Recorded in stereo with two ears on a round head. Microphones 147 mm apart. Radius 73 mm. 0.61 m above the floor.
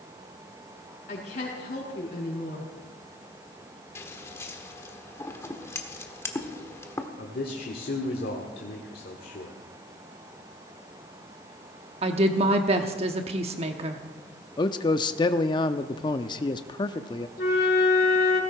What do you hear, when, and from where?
1.1 s a woman speaking: 45° left (ahead or behind), 4.5 m
4.0 s scissors: 15° left (ahead or behind), 1.3 m
7.2 s a man speaking: 60° left (ahead or behind), 1.6 m
12.0 s a woman speaking: 40° right (ahead or behind), 1.1 m
14.6 s a man speaking: 25° left (ahead or behind), 0.6 m
17.4 s a flute: 70° left (ahead or behind), 3.5 m